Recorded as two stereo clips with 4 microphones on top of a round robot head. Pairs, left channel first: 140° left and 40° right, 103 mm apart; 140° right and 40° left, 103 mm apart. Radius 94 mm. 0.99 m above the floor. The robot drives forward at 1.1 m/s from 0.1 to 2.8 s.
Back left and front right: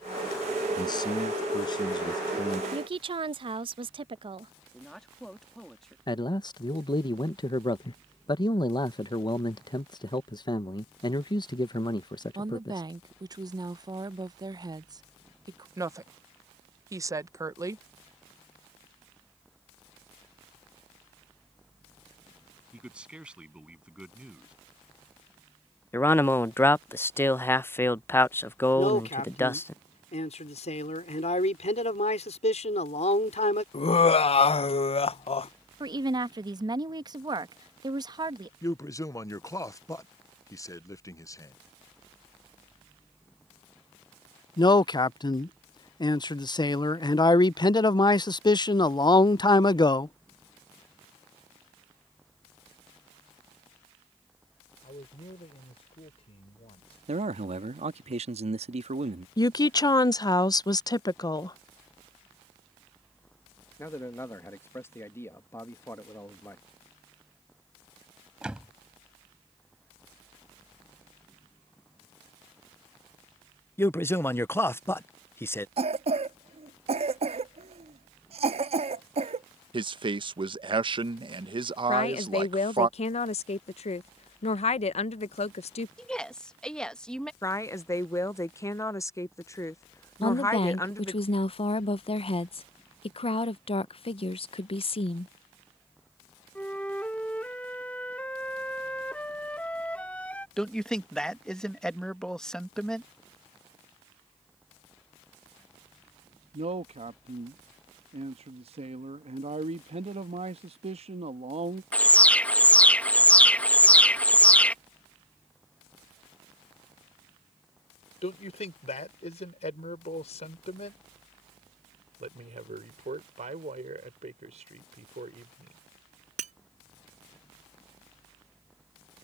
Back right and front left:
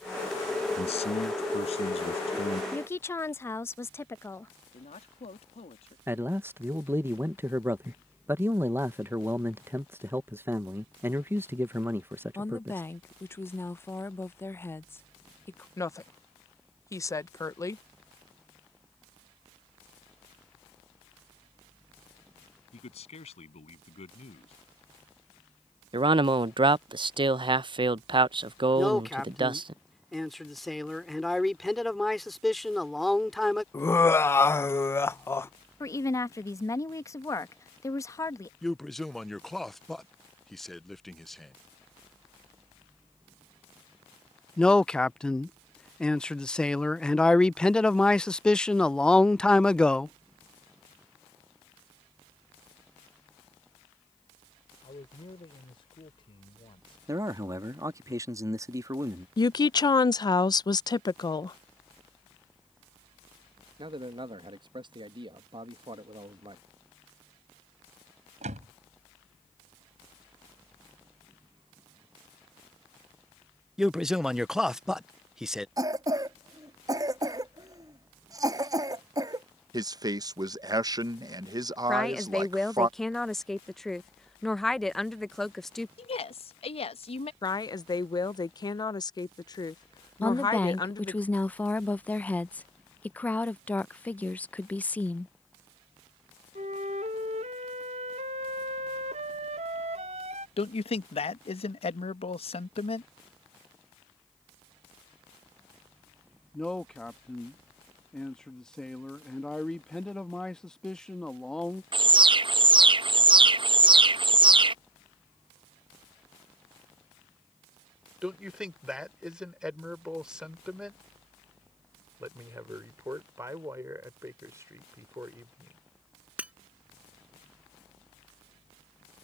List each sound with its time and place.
0.8 s a man speaking: 170° right
2.7 s a woman speaking: 65° right; by 4.5 s 75° right
4.7 s a woman speaking: 130° right
6.1 s a man speaking: 105° left
12.3 s a woman speaking: 80° right
15.8 s a woman speaking: 90° right
22.7 s a man speaking: 120° right
25.9 s a man speaking: 75° left
28.8 s a man speaking: 130° left
33.7 s laughter: 155° left
35.8 s a woman speaking: 85° right
38.6 s a man speaking: 135° left
44.6 s a man speaking: 140° left
54.8 s a man speaking: 175° left
57.1 s a man speaking: 20° right
59.4 s a woman speaking: straight behind
63.8 s a man speaking: 75° left
68.4 s a door slam: 45° left
73.8 s a man speaking: 115° left
75.8 s a cough: 15° right
79.7 s a man speaking: 10° right
81.9 s a woman speaking: 130° left
86.0 s a woman speaking: 135° right
87.4 s a woman speaking: 170° right
90.2 s a woman speaking: 145° left
96.5 s a flute: 65° left
100.6 s a man speaking: 135° right
106.5 s a man speaking: 60° right
111.9 s an alarm: 65° left
118.2 s a man speaking: 120° left
122.2 s a man speaking: 25° right
126.4 s breaking glass: 40° right